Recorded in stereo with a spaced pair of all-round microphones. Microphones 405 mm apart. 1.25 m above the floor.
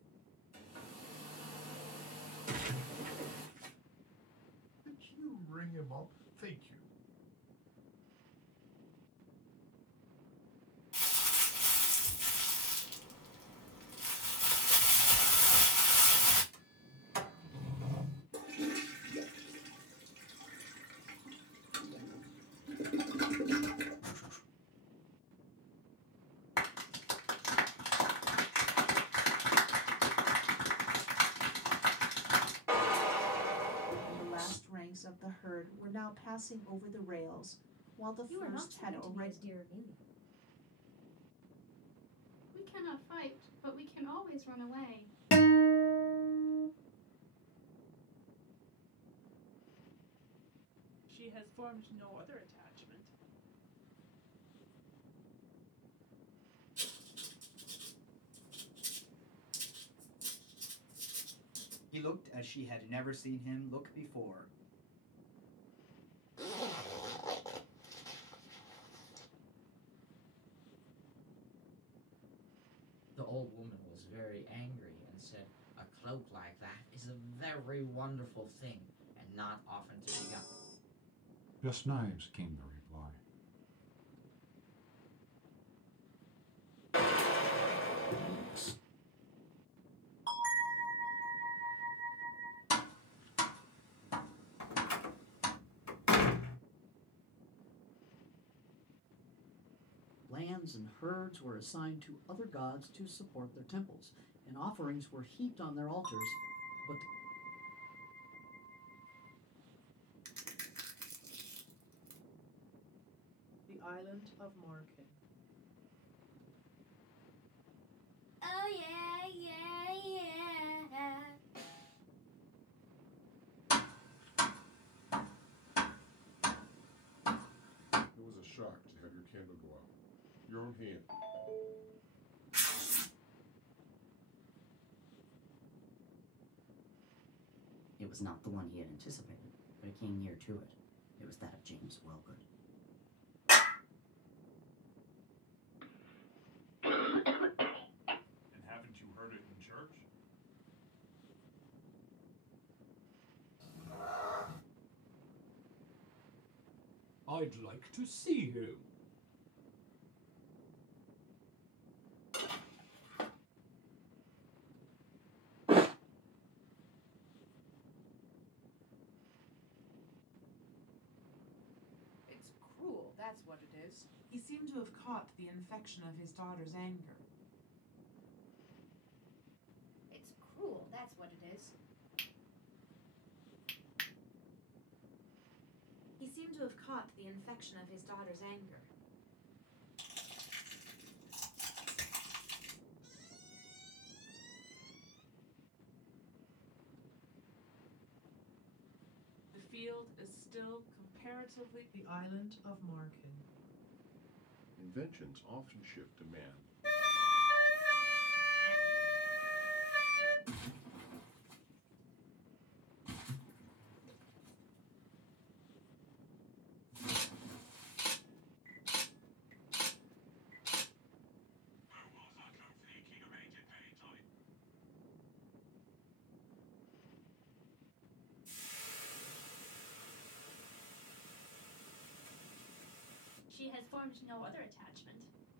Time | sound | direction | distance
0.5 | a hair dryer | 40° left (ahead or behind) | 1.1 m
2.5 | a splash | 20° right (ahead or behind) | 0.6 m
4.8 | a man speaking | 40° left (ahead or behind) | 1.6 m
10.9 | crumpling | 50° left (ahead or behind) | 0.8 m
16.5 | a sliding door | 25° right (ahead or behind) | 1.2 m
18.3 | a toilet flushing | 25° right (ahead or behind) | 1.0 m
24.0 | breathing | 70° left (ahead or behind) | 0.7 m
26.6 | a clap | 55° left (ahead or behind) | 1.2 m
32.7 | a drill | 5° right (ahead or behind) | 1.2 m
34.2 | a woman speaking | 30° left (ahead or behind) | 1.2 m
38.3 | a woman speaking | 40° left (ahead or behind) | 1.0 m
42.5 | a woman speaking | 80° left | 1.0 m
45.3 | a guitar | 70° left (ahead or behind) | 0.8 m
51.1 | a woman speaking | 35° right (ahead or behind) | 0.8 m
56.8 | writing | 20° right (ahead or behind) | 1.0 m
61.9 | a man speaking | 70° left (ahead or behind) | 0.9 m
66.4 | a zipper | 10° left (ahead or behind) | 0.6 m
73.2 | a man speaking | 40° left (ahead or behind) | 1.6 m
80.1 | a chime | 5° left (ahead or behind) | 0.6 m
81.6 | a man speaking | 35° right (ahead or behind) | 0.8 m
86.9 | a drill | 30° left (ahead or behind) | 0.6 m
90.3 | a bell | 25° left (ahead or behind) | 1.7 m
92.7 | tapping | 65° left (ahead or behind) | 0.7 m
94.6 | a door slam | 45° left (ahead or behind) | 0.7 m
100.3 | a man speaking | 15° left (ahead or behind) | 0.7 m
106.0 | a bell | 65° left (ahead or behind) | 0.9 m
110.2 | a crack | 45° right (ahead or behind) | 0.8 m
113.7 | a woman speaking | centre (ahead or behind) | 0.5 m
118.4 | singing | 15° left (ahead or behind) | 1.2 m
121.5 | a snare drum | 20° left (ahead or behind) | 1.1 m
123.7 | tapping | 80° left | 0.9 m
128.2 | a man speaking | 55° left (ahead or behind) | 0.8 m
131.1 | a ringtone | 10° right (ahead or behind) | 0.8 m
132.5 | tearing paper | 15° right (ahead or behind) | 1.2 m
138.0 | a man speaking | 45° left (ahead or behind) | 1.0 m
143.5 | a clap | 70° left (ahead or behind) | 1.1 m
145.8 | a cough | 50° left (ahead or behind) | 1.4 m
148.5 | a man speaking | 70° left (ahead or behind) | 1.2 m
153.6 | a cat meowing | 40° left (ahead or behind) | 0.6 m
157.3 | a man speaking | 45° right (ahead or behind) | 0.7 m
162.3 | dishes clattering | 55° left (ahead or behind) | 1.1 m
165.7 | a thud | 15° right (ahead or behind) | 0.5 m
172.3 | a woman speaking | 65° left (ahead or behind) | 0.9 m
174.3 | a woman speaking | 65° left (ahead or behind) | 1.2 m
180.1 | a woman speaking | 85° left | 1.2 m
182.2 | cutlery clinking | centre (ahead or behind) | 0.5 m
186.2 | a woman speaking | 30° left (ahead or behind) | 1.5 m
190.0 | crushing | 25° left (ahead or behind) | 1.3 m
193.0 | a squeak | 25° left (ahead or behind) | 2.0 m
199.5 | a woman speaking | 60° left (ahead or behind) | 1.0 m
201.9 | a woman speaking | 40° left (ahead or behind) | 1.6 m
204.8 | a man speaking | 35° right (ahead or behind) | 1.0 m
206.8 | a flute | 25° left (ahead or behind) | 0.6 m
210.5 | a splash | 5° right (ahead or behind) | 1.7 m
217.1 | a camera shutter | 40° left (ahead or behind) | 1.3 m
221.9 | whispering | 60° left (ahead or behind) | 1.0 m
228.4 | frying | 20° left (ahead or behind) | 1.3 m
233.5 | a woman speaking | 80° left | 1.1 m